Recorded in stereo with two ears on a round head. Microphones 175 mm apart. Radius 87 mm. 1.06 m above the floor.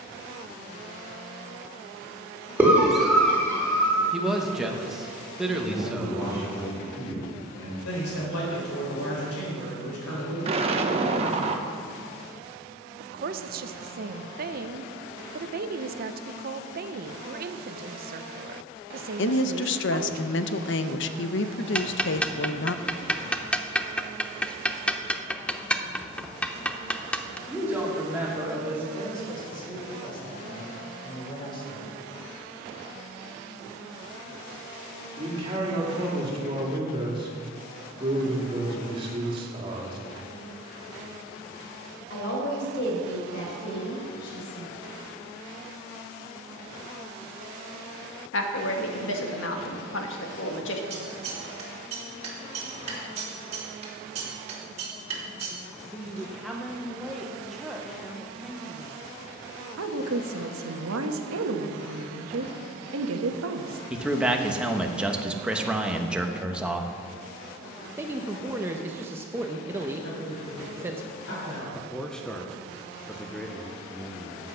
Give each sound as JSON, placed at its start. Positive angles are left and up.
{"t": 2.6, "sound": "a scream", "side_deg": -10, "distance_m": 3.0}
{"t": 4.1, "sound": "a man speaking", "side_deg": 0, "distance_m": 1.3}
{"t": 5.6, "sound": "a man speaking", "side_deg": 20, "distance_m": 3.5}
{"t": 7.8, "sound": "a man speaking", "side_deg": 85, "distance_m": 4.5}
{"t": 10.4, "sound": "an explosion", "side_deg": -30, "distance_m": 1.0}
{"t": 13.0, "sound": "a woman speaking", "side_deg": -50, "distance_m": 0.7}
{"t": 19.2, "sound": "a woman speaking", "side_deg": 65, "distance_m": 0.7}
{"t": 21.8, "sound": "ticking", "side_deg": 5, "distance_m": 0.7}
{"t": 27.5, "sound": "a woman speaking", "side_deg": -10, "distance_m": 3.0}
{"t": 28.9, "sound": "a man speaking", "side_deg": 25, "distance_m": 3.5}
{"t": 35.2, "sound": "a man speaking", "side_deg": -25, "distance_m": 2.5}
{"t": 42.1, "sound": "a woman speaking", "side_deg": 65, "distance_m": 4.0}
{"t": 48.3, "sound": "a woman speaking", "side_deg": 70, "distance_m": 1.7}
{"t": 50.9, "sound": "scissors", "side_deg": -35, "distance_m": 3.0}
{"t": 55.7, "sound": "a woman speaking", "side_deg": 0, "distance_m": 0.8}
{"t": 59.8, "sound": "a woman speaking", "side_deg": -80, "distance_m": 1.2}
{"t": 63.9, "sound": "a man speaking", "side_deg": -5, "distance_m": 1.0}
{"t": 68.0, "sound": "a man speaking", "side_deg": -10, "distance_m": 0.7}
{"t": 70.0, "sound": "a man speaking", "side_deg": 80, "distance_m": 4.5}
{"t": 71.8, "sound": "a man speaking", "side_deg": 5, "distance_m": 0.8}